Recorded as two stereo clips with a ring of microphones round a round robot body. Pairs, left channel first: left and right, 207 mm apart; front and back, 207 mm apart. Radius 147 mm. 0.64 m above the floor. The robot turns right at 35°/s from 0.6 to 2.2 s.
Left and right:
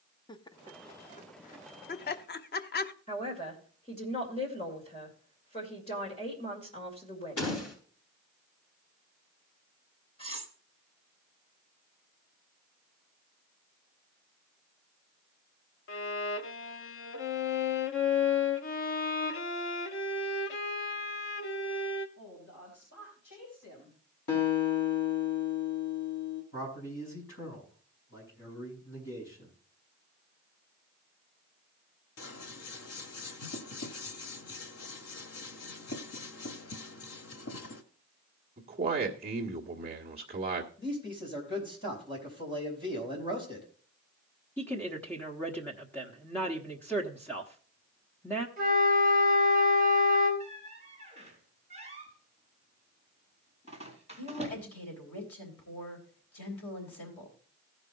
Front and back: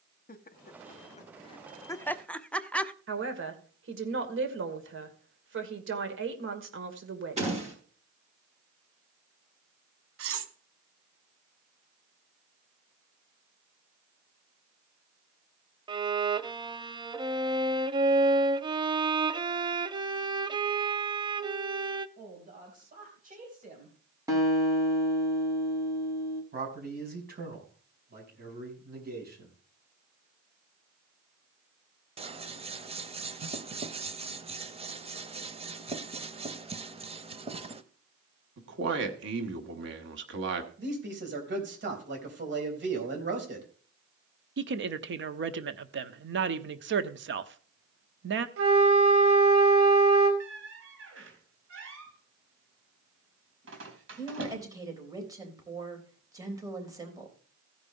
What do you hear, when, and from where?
0.3 s laughter: 25° left, 0.8 m; by 2.9 s 85° left, 0.8 m
3.1 s a man speaking: 160° left, 2 m
7.4 s a door slam: 120° left, 4.5 m
10.2 s cutlery clinking: 165° left, 1.1 m
15.9 s a violin: 110° left, 0.7 m
22.2 s a woman speaking: 130° left, 3.5 m
24.3 s a guitar: 105° left, 3.5 m
26.5 s a man speaking: 140° left, 5.5 m
32.2 s scissors: 115° left, 1.0 m
38.6 s a man speaking: 155° right, 1.4 m
40.8 s a man speaking: 150° left, 4 m
44.6 s a woman speaking: 170° left, 0.9 m
48.6 s a flute: straight behind, 3 m
50.4 s a squeak: 160° left, 3 m
54.2 s a woman speaking: 105° left, 4 m